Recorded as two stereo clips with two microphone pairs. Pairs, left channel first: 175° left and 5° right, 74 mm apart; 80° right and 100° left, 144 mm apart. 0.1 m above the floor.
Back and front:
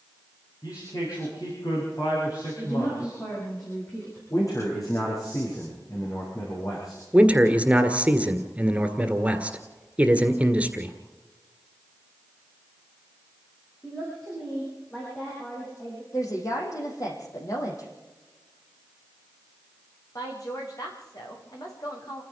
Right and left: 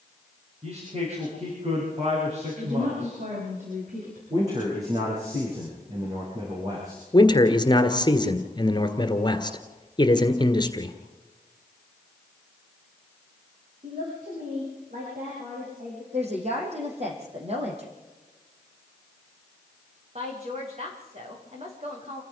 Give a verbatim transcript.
These takes will keep good five or six She did not months. require him to repeat. Winter is not a season in the North Middle West. Winter is not a season in the North Middle West. It is an industry. He looks to me like that artist said. There's a yard and a fence, but no entry. By George, that's so. I must go and call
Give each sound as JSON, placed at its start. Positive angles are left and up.
{"t": 0.6, "sound": "a man speaking", "azimuth_deg": 140, "distance_m": 8.0}
{"t": 2.6, "sound": "a woman speaking", "azimuth_deg": 110, "distance_m": 8.5}
{"t": 4.3, "sound": "a man speaking", "azimuth_deg": 135, "distance_m": 8.0}
{"t": 7.1, "sound": "a man speaking", "azimuth_deg": -65, "distance_m": 1.7}
{"t": 13.8, "sound": "a woman speaking", "azimuth_deg": 105, "distance_m": 10.0}
{"t": 16.1, "sound": "a woman speaking", "azimuth_deg": 135, "distance_m": 5.0}
{"t": 20.1, "sound": "a woman speaking", "azimuth_deg": 140, "distance_m": 6.5}